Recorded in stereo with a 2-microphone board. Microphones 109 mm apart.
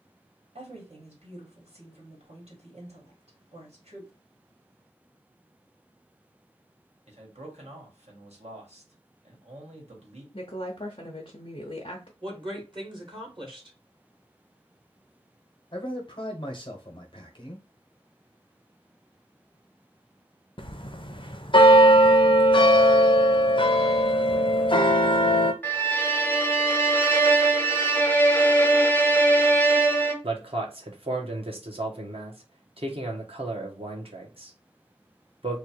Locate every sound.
0.6 s a woman speaking: 80° right, 1.8 m
7.1 s a man speaking: 80° right, 1.7 m
10.3 s a woman speaking: 55° left (ahead or behind), 0.7 m
12.2 s a woman speaking: 50° right (ahead or behind), 1.4 m
15.7 s a man speaking: 50° left (ahead or behind), 1.0 m
20.6 s a bell: 50° left (ahead or behind), 0.6 m
25.6 s a violin: 20° left (ahead or behind), 0.8 m
30.2 s a man speaking: 60° right (ahead or behind), 0.9 m